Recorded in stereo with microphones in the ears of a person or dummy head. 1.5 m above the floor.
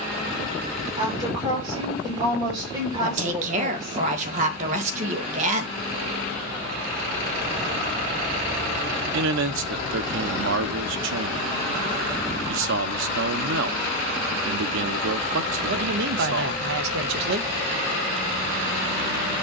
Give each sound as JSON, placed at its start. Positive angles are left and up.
{"t": 1.0, "sound": "a woman speaking", "side_deg": -30, "distance_m": 4.5}
{"t": 3.0, "sound": "a woman speaking", "side_deg": -45, "distance_m": 2.0}
{"t": 9.1, "sound": "a man speaking", "side_deg": -65, "distance_m": 0.8}
{"t": 15.7, "sound": "a man speaking", "side_deg": -65, "distance_m": 1.1}